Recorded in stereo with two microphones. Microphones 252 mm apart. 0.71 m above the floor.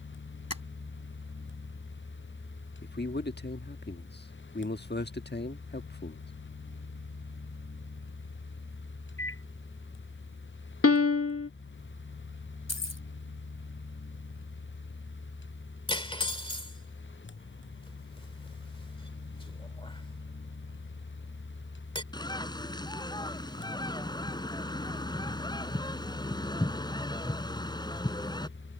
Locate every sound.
0.5 s tapping: 80° left
2.8 s a man speaking: 40° left (ahead or behind)
9.2 s a microwave: 55° left (ahead or behind)
10.8 s a piano: 65° left (ahead or behind)
12.7 s keys jangling: 85° left
15.9 s cutlery clinking: 20° left (ahead or behind)
22.1 s a bird: 15° left (ahead or behind)